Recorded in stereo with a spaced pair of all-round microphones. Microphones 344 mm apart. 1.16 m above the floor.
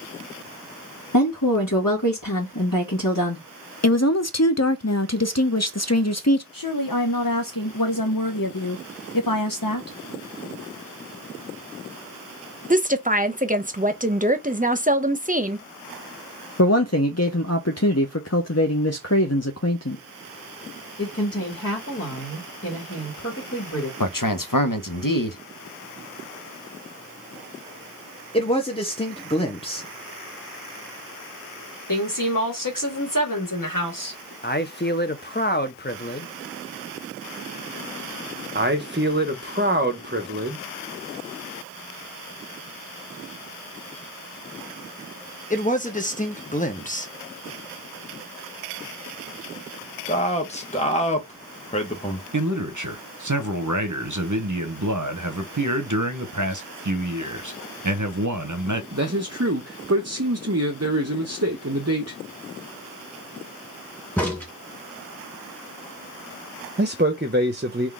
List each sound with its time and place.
1.1 s a woman speaking: 70° left (ahead or behind), 1.7 m
3.8 s a woman speaking: 50° left (ahead or behind), 0.5 m
6.5 s a woman speaking: 75° left (ahead or behind), 0.7 m
12.7 s a woman speaking: 25° right (ahead or behind), 0.6 m
16.6 s a man speaking: 45° left (ahead or behind), 0.6 m
21.0 s a woman speaking: 40° left (ahead or behind), 1.9 m
24.0 s a man speaking: 70° left (ahead or behind), 0.9 m
28.3 s a man speaking: 15° left (ahead or behind), 0.8 m
31.9 s a woman speaking: 65° left (ahead or behind), 1.8 m
34.4 s a man speaking: 30° left (ahead or behind), 0.7 m
38.5 s a man speaking: 30° right (ahead or behind), 0.9 m
45.5 s a man speaking: 20° left (ahead or behind), 1.0 m
50.1 s a man speaking: 20° left (ahead or behind), 1.1 m
52.3 s a man speaking: 60° right (ahead or behind), 0.9 m
58.9 s a man speaking: 45° right (ahead or behind), 0.7 m
64.2 s a crack: 5° left (ahead or behind), 1.5 m
66.8 s a man speaking: 30° right (ahead or behind), 0.5 m